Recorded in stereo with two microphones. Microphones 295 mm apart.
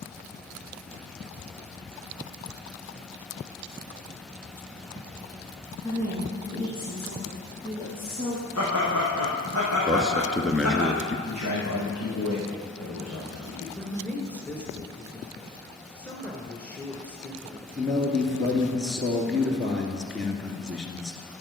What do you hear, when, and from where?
5.8 s a woman speaking: 30° left (ahead or behind), 5 m
8.6 s laughter: 75° left (ahead or behind), 6 m
9.9 s a man speaking: centre (ahead or behind), 1.1 m
11.2 s a man speaking: 80° left, 6 m
13.8 s a woman speaking: 5° left (ahead or behind), 2.0 m
17.8 s a man speaking: centre (ahead or behind), 2 m